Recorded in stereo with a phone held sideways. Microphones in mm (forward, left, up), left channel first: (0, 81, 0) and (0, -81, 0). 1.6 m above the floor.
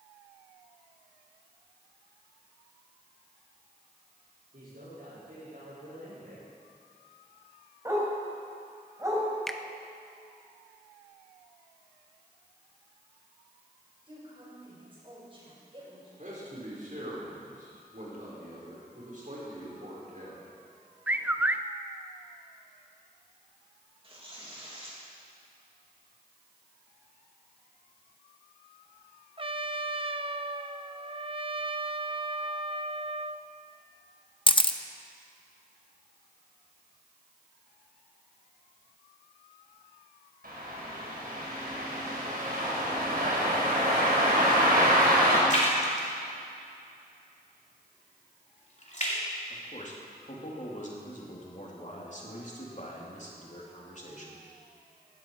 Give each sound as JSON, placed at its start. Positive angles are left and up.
{"t": 4.5, "sound": "a man speaking", "side_deg": -80, "distance_m": 6.0}
{"t": 7.8, "sound": "a dog barking", "side_deg": -20, "distance_m": 3.0}
{"t": 9.5, "sound": "a finger snap", "side_deg": 0, "distance_m": 0.7}
{"t": 14.1, "sound": "a woman speaking", "side_deg": -35, "distance_m": 6.0}
{"t": 16.2, "sound": "a man speaking", "side_deg": -55, "distance_m": 5.0}
{"t": 21.1, "sound": "a bird", "side_deg": -10, "distance_m": 0.5}
{"t": 24.0, "sound": "tearing paper", "side_deg": -35, "distance_m": 3.0}
{"t": 29.4, "sound": "a trumpet", "side_deg": -35, "distance_m": 0.5}
{"t": 34.5, "sound": "a camera shutter", "side_deg": 30, "distance_m": 0.6}
{"t": 40.4, "sound": "a bird", "side_deg": -65, "distance_m": 4.0}
{"t": 45.5, "sound": "a splash", "side_deg": 45, "distance_m": 2.5}
{"t": 49.5, "sound": "a man speaking", "side_deg": 50, "distance_m": 3.0}